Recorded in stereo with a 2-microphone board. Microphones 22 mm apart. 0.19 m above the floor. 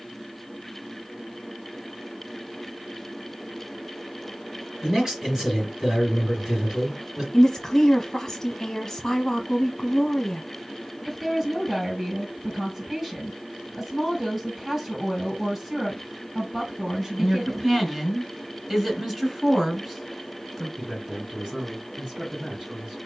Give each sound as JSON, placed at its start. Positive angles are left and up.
{"t": 4.8, "sound": "a man speaking", "side_deg": -20, "distance_m": 2.0}
{"t": 7.3, "sound": "a woman speaking", "side_deg": 20, "distance_m": 1.2}
{"t": 11.1, "sound": "a woman speaking", "side_deg": -15, "distance_m": 4.0}
{"t": 17.2, "sound": "a woman speaking", "side_deg": -15, "distance_m": 2.5}
{"t": 20.8, "sound": "a man speaking", "side_deg": -25, "distance_m": 2.0}